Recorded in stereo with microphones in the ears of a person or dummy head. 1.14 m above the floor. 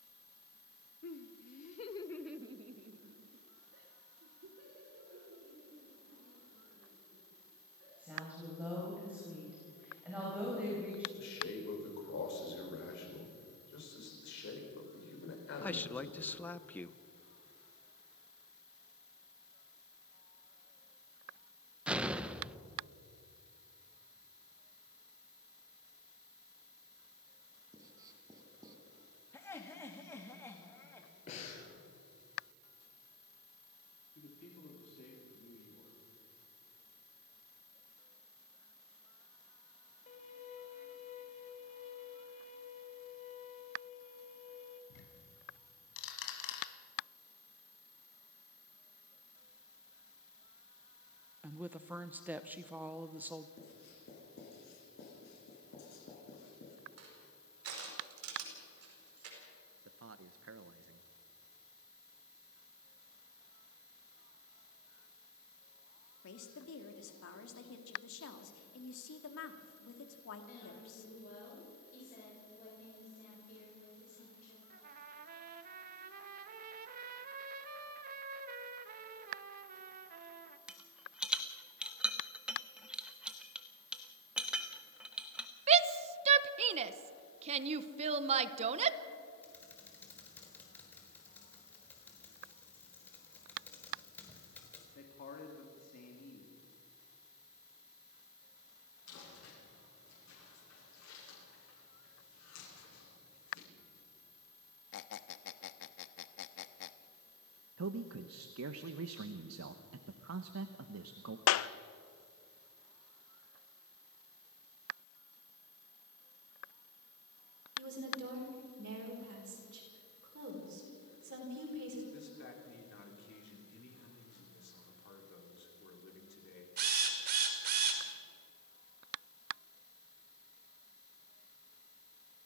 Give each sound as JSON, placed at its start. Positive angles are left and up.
{"t": 1.0, "sound": "laughter", "side_deg": 60, "distance_m": 1.8}
{"t": 8.0, "sound": "a woman speaking", "side_deg": -5, "distance_m": 5.5}
{"t": 11.2, "sound": "a man speaking", "side_deg": 55, "distance_m": 4.5}
{"t": 15.6, "sound": "a man speaking", "side_deg": 15, "distance_m": 0.5}
{"t": 21.9, "sound": "an explosion", "side_deg": 0, "distance_m": 0.7}
{"t": 27.7, "sound": "writing", "side_deg": -20, "distance_m": 2.5}
{"t": 29.3, "sound": "laughter", "side_deg": 10, "distance_m": 2.0}
{"t": 31.3, "sound": "breathing", "side_deg": 40, "distance_m": 5.0}
{"t": 34.1, "sound": "a man speaking", "side_deg": 35, "distance_m": 3.0}
{"t": 40.1, "sound": "a violin", "side_deg": 35, "distance_m": 1.4}
{"t": 44.9, "sound": "ticking", "side_deg": 80, "distance_m": 3.5}
{"t": 51.4, "sound": "a woman speaking", "side_deg": -10, "distance_m": 0.7}
{"t": 53.6, "sound": "writing", "side_deg": 50, "distance_m": 4.0}
{"t": 57.0, "sound": "crushing", "side_deg": -80, "distance_m": 5.0}
{"t": 59.9, "sound": "a man speaking", "side_deg": -60, "distance_m": 0.9}
{"t": 66.2, "sound": "a woman speaking", "side_deg": 65, "distance_m": 2.0}
{"t": 70.5, "sound": "a woman speaking", "side_deg": 50, "distance_m": 5.5}
{"t": 74.7, "sound": "a trumpet", "side_deg": -45, "distance_m": 1.0}
{"t": 80.7, "sound": "a rattle", "side_deg": -10, "distance_m": 0.8}
{"t": 85.7, "sound": "a shout", "side_deg": -30, "distance_m": 0.9}
{"t": 89.4, "sound": "typing on a keyboard", "side_deg": 10, "distance_m": 4.0}
{"t": 95.0, "sound": "a man speaking", "side_deg": 40, "distance_m": 1.7}
{"t": 99.1, "sound": "crumpling", "side_deg": 85, "distance_m": 9.5}
{"t": 104.9, "sound": "a squeak", "side_deg": 65, "distance_m": 0.9}
{"t": 107.8, "sound": "a man speaking", "side_deg": -70, "distance_m": 0.8}
{"t": 111.5, "sound": "a clap", "side_deg": 70, "distance_m": 0.6}
{"t": 117.8, "sound": "a woman speaking", "side_deg": -65, "distance_m": 4.0}
{"t": 122.1, "sound": "a man speaking", "side_deg": 55, "distance_m": 3.0}
{"t": 126.8, "sound": "a drill", "side_deg": -55, "distance_m": 1.9}